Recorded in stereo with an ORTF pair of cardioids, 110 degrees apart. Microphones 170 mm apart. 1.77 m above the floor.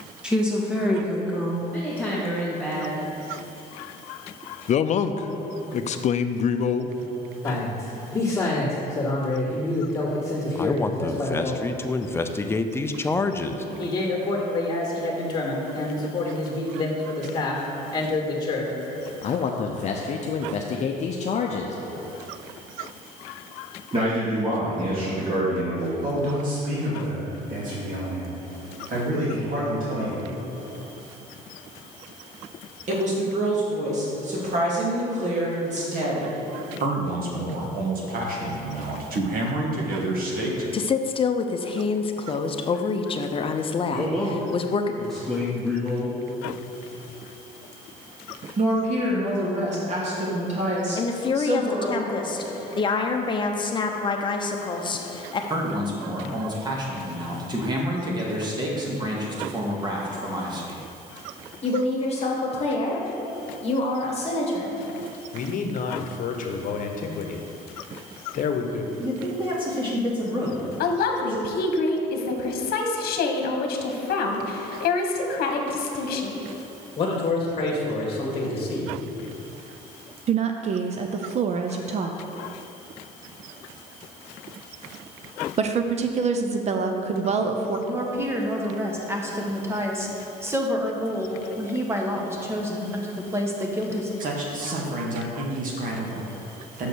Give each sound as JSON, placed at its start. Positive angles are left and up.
{"t": 0.2, "sound": "a woman speaking", "azimuth_deg": -5, "distance_m": 2.0}
{"t": 1.7, "sound": "a woman speaking", "azimuth_deg": -5, "distance_m": 1.7}
{"t": 4.7, "sound": "a man speaking", "azimuth_deg": 45, "distance_m": 0.6}
{"t": 7.4, "sound": "a man speaking", "azimuth_deg": 15, "distance_m": 2.0}
{"t": 10.6, "sound": "a man speaking", "azimuth_deg": 15, "distance_m": 0.5}
{"t": 13.8, "sound": "a man speaking", "azimuth_deg": 25, "distance_m": 2.5}
{"t": 19.2, "sound": "a man speaking", "azimuth_deg": 45, "distance_m": 0.7}
{"t": 23.9, "sound": "a man speaking", "azimuth_deg": -35, "distance_m": 3.0}
{"t": 26.0, "sound": "a man speaking", "azimuth_deg": -55, "distance_m": 2.5}
{"t": 32.9, "sound": "a woman speaking", "azimuth_deg": -45, "distance_m": 2.5}
{"t": 36.8, "sound": "a man speaking", "azimuth_deg": -60, "distance_m": 1.9}
{"t": 40.7, "sound": "a woman speaking", "azimuth_deg": 30, "distance_m": 0.8}
{"t": 43.9, "sound": "a man speaking", "azimuth_deg": 5, "distance_m": 1.3}
{"t": 48.6, "sound": "a woman speaking", "azimuth_deg": -45, "distance_m": 3.0}
{"t": 51.0, "sound": "a woman speaking", "azimuth_deg": 30, "distance_m": 1.0}
{"t": 55.5, "sound": "a man speaking", "azimuth_deg": -25, "distance_m": 1.9}
{"t": 61.6, "sound": "a woman speaking", "azimuth_deg": 40, "distance_m": 1.7}
{"t": 65.3, "sound": "a man speaking", "azimuth_deg": 50, "distance_m": 1.1}
{"t": 69.0, "sound": "a man speaking", "azimuth_deg": -30, "distance_m": 3.0}
{"t": 70.8, "sound": "a woman speaking", "azimuth_deg": 65, "distance_m": 1.2}
{"t": 77.0, "sound": "a man speaking", "azimuth_deg": 35, "distance_m": 2.0}
{"t": 80.3, "sound": "a woman speaking", "azimuth_deg": -40, "distance_m": 0.5}
{"t": 85.6, "sound": "a woman speaking", "azimuth_deg": -40, "distance_m": 0.9}
{"t": 87.9, "sound": "a woman speaking", "azimuth_deg": -15, "distance_m": 1.4}
{"t": 94.2, "sound": "a man speaking", "azimuth_deg": -55, "distance_m": 2.0}